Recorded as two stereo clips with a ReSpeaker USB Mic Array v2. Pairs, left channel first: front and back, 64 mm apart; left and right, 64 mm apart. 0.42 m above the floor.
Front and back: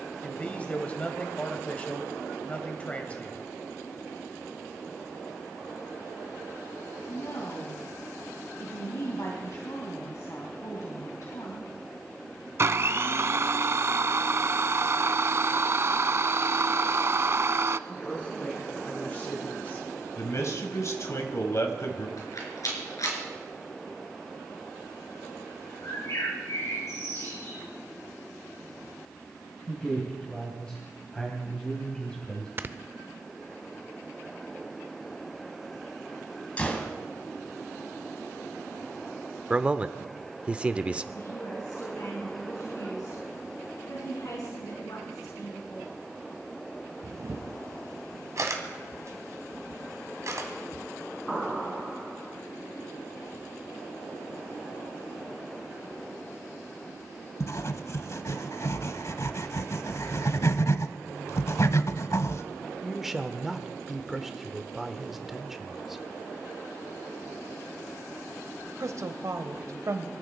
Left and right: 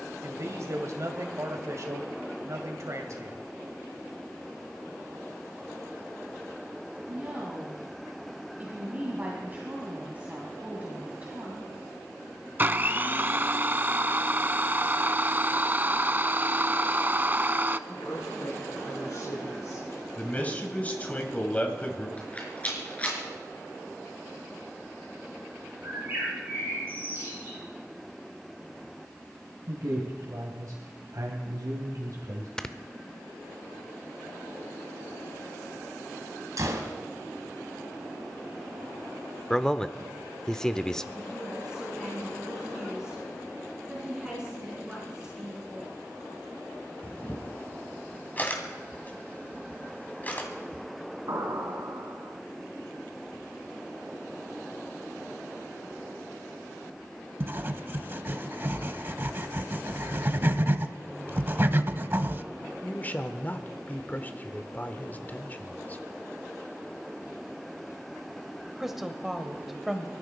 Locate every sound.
0.2 s a man speaking: 65° right, 2.5 m
7.1 s a woman speaking: 30° right, 3 m
12.6 s a blender: 145° right, 0.5 m
17.9 s a woman speaking: 65° left, 4 m
20.2 s a man speaking: 25° left, 3 m
22.2 s a rattle: 25° left, 4.5 m
25.8 s a bird: 35° right, 9.5 m
29.7 s a man speaking: 75° right, 2.5 m
32.6 s snoring: 160° left, 0.7 m
36.6 s a gunshot: 65° right, 2 m
39.5 s a man speaking: 150° left, 0.7 m
41.1 s a woman speaking: 10° right, 5.5 m
47.0 s a camera shutter: 150° left, 2.5 m
51.3 s an explosion: 90° right, 3.5 m
57.4 s writing: 35° right, 0.7 m
62.8 s a man speaking: 100° left, 1.1 m
68.8 s a woman speaking: 175° right, 1.5 m